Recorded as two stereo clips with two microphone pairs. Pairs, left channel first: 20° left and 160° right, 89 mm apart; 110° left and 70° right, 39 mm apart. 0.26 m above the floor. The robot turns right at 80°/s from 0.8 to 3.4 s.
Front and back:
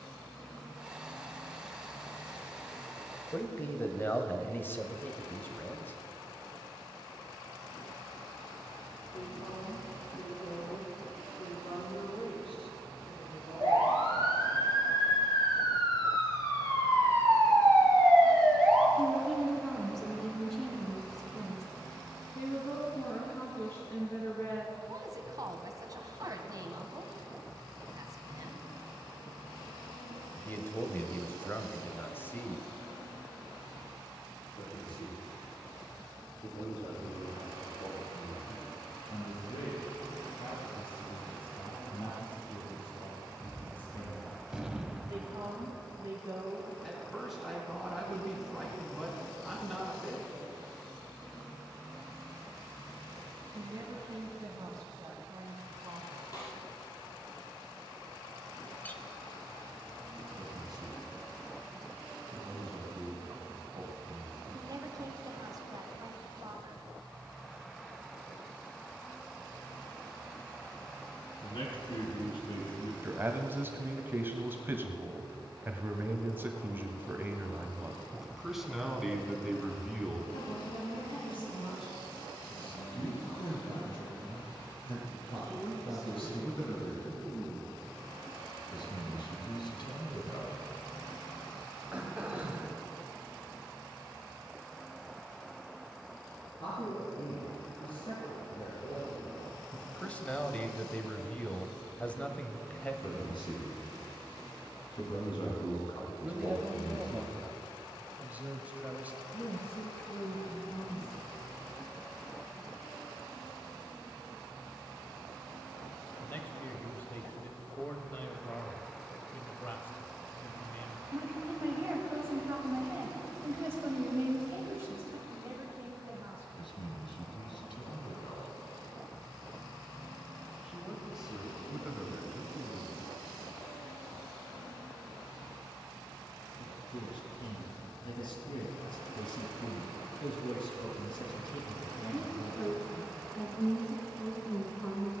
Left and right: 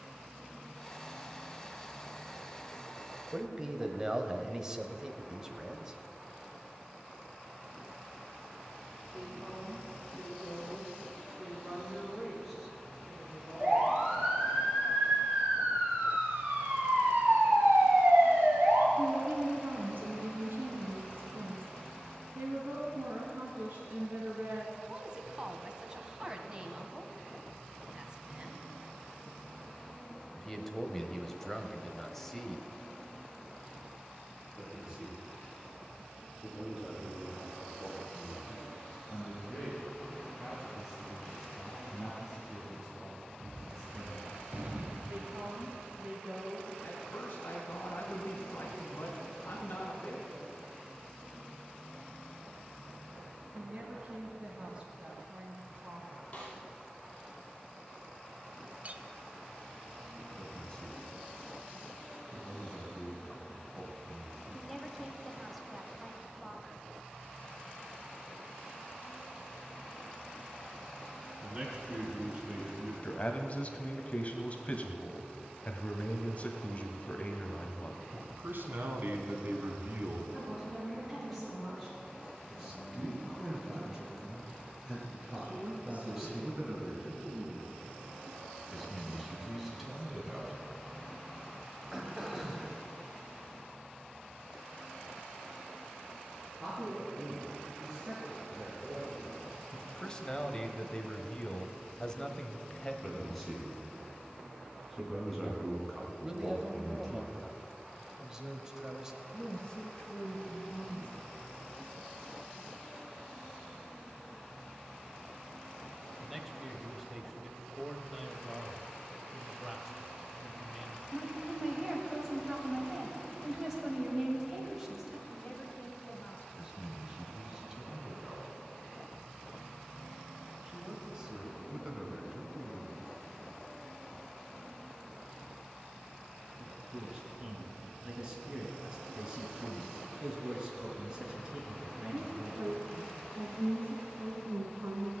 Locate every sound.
3.3 s a man speaking: 25° right, 1.1 m; by 6.0 s 15° right, 1.1 m
9.1 s a woman speaking: 20° left, 4 m
13.6 s a siren: straight ahead, 5.5 m; by 18.9 s 75° right, 3 m
19.0 s a woman speaking: 70° right, 2.5 m
22.4 s a woman speaking: 40° right, 3 m
24.9 s a woman speaking: 130° right, 1.5 m
30.4 s a man speaking: 45° left, 1.1 m
34.6 s a man speaking: 10° left, 5 m
39.1 s a man speaking: 20° left, 4 m
43.4 s a gunshot: 85° right, 0.8 m
45.1 s a woman speaking: 115° right, 1.4 m
46.8 s a man speaking: 105° left, 2.5 m
53.5 s a woman speaking: 125° right, 1.7 m
56.3 s a snare drum: 60° left, 4 m
58.8 s a clink: 45° right, 0.8 m
60.4 s a man speaking: straight behind, 2.5 m
64.5 s a woman speaking: 165° right, 1.3 m
71.4 s a man speaking: 5° right, 4 m
73.0 s a man speaking: 145° left, 1.5 m
78.1 s a man speaking: 75° right, 1.8 m
80.3 s a woman speaking: 25° left, 5 m
82.5 s a man speaking: 15° left, 6 m
85.4 s a man speaking: 25° right, 3.5 m
88.7 s a man speaking: 15° left, 2.5 m
91.9 s throat clearing: 130° right, 1.5 m
96.6 s a man speaking: 10° left, 4 m
99.7 s a man speaking: 80° left, 1.0 m
103.0 s a man speaking: 30° left, 3.5 m
106.2 s a man speaking: 120° right, 1.3 m
109.3 s a woman speaking: 65° left, 1.3 m
116.2 s a man speaking: 15° left, 1.2 m
121.1 s a woman speaking: 140° right, 1.7 m
125.3 s a woman speaking: 155° left, 1.9 m
126.6 s a man speaking: 5° left, 2.5 m
130.6 s a man speaking: 95° right, 1.6 m
136.6 s a man speaking: straight ahead, 3.5 m
142.1 s a woman speaking: 60° right, 3 m